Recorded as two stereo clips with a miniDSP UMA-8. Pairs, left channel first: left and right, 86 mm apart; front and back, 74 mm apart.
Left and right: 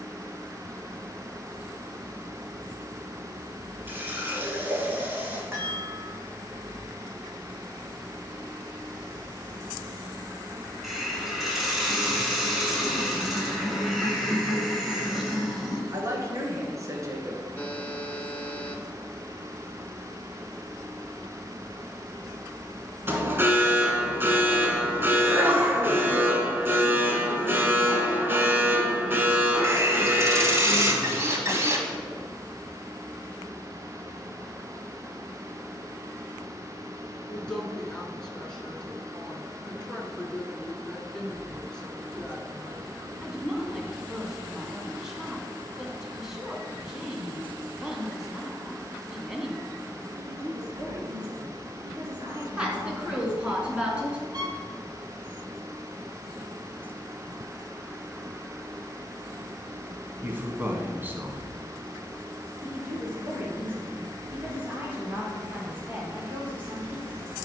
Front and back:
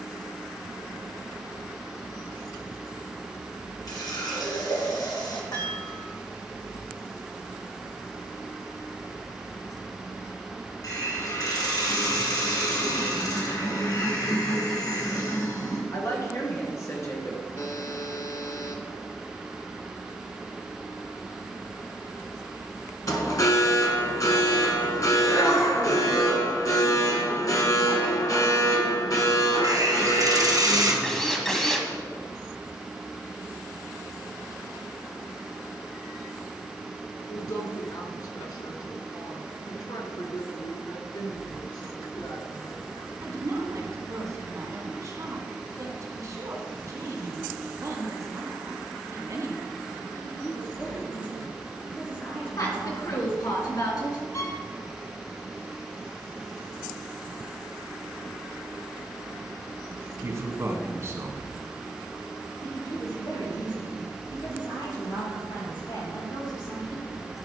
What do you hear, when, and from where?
3.9 s a running tap: 25° right, 2 m
5.5 s a chime: 25° right, 3 m
10.8 s a hiss: 5° right, 2.5 m
15.9 s a woman speaking: 45° right, 2.5 m
17.6 s a buzzer: 25° left, 1.3 m
23.1 s an alarm: 30° right, 1.4 m
29.6 s a hiss: 145° right, 2.5 m
31.0 s a drill: 80° right, 1.2 m
37.3 s a woman speaking: 10° left, 2.5 m
43.2 s a woman speaking: 170° right, 2.0 m
50.2 s a woman speaking: 60° right, 3.5 m
52.6 s a woman speaking: 15° right, 3 m
54.3 s a violin: 50° right, 1.2 m
60.2 s a man speaking: 145° right, 1.6 m
62.6 s a woman speaking: 25° right, 4 m